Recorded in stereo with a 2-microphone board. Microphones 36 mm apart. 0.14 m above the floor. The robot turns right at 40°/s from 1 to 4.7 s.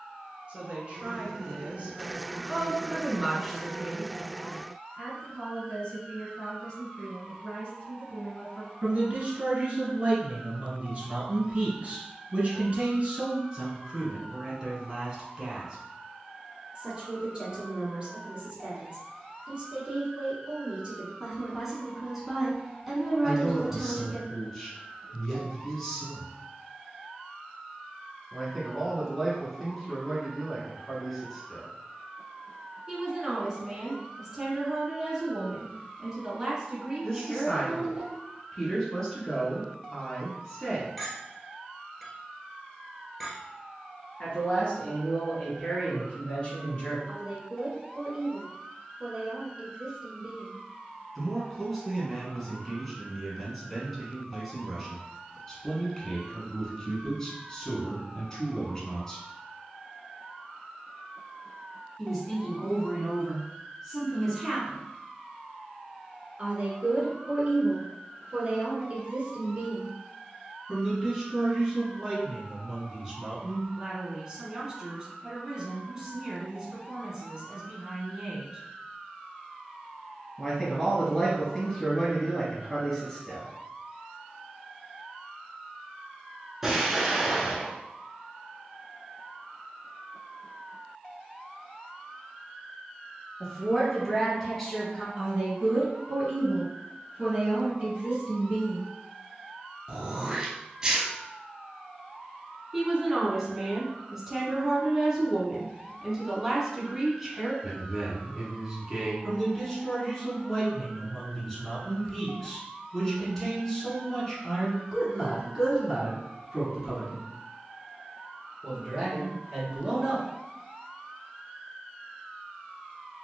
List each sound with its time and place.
0.5 s a woman speaking: 105° right, 1.3 m; by 2.4 s 50° right, 1.3 m
2.5 s a woman speaking: 15° right (ahead or behind), 1.1 m; by 4.1 s 10° left (ahead or behind), 1.1 m
5.0 s a woman speaking: 30° left (ahead or behind), 1.9 m
8.8 s a man speaking: 40° right (ahead or behind), 1.5 m
13.5 s a man speaking: 20° right (ahead or behind), 1.4 m
16.8 s a woman speaking: 25° right (ahead or behind), 1.9 m
21.2 s a woman speaking: 10° right (ahead or behind), 1.1 m
23.2 s a man speaking: 10° left (ahead or behind), 1.4 m
28.3 s a man speaking: centre (ahead or behind), 1.2 m
32.9 s a woman speaking: 15° right (ahead or behind), 1.4 m
37.0 s a woman speaking: 15° left (ahead or behind), 1.1 m
41.0 s a clink: 5° left (ahead or behind), 1.3 m
44.2 s a man speaking: 35° left (ahead or behind), 1.7 m
47.1 s a woman speaking: 15° right (ahead or behind), 1.7 m
51.1 s a man speaking: 5° left (ahead or behind), 1.2 m
55.5 s a man speaking: 20° left (ahead or behind), 1.1 m
62.0 s a woman speaking: 5° right (ahead or behind), 1.2 m
66.4 s a woman speaking: 35° right (ahead or behind), 1.7 m
70.7 s a man speaking: 15° right (ahead or behind), 1.7 m
73.8 s a woman speaking: 20° right (ahead or behind), 1.1 m
80.4 s a man speaking: 10° left (ahead or behind), 1.6 m
86.6 s an explosion: 10° right (ahead or behind), 0.8 m
93.4 s a woman speaking: 5° left (ahead or behind), 1.2 m
95.2 s a woman speaking: 40° right (ahead or behind), 1.8 m
99.9 s throat clearing: 25° right (ahead or behind), 1.1 m
102.7 s a woman speaking: 15° right (ahead or behind), 1.1 m
107.6 s a man speaking: 10° right (ahead or behind), 1.1 m
109.2 s a man speaking: 10° left (ahead or behind), 1.9 m
114.9 s a man speaking: centre (ahead or behind), 1.2 m
118.6 s a man speaking: 20° right (ahead or behind), 1.6 m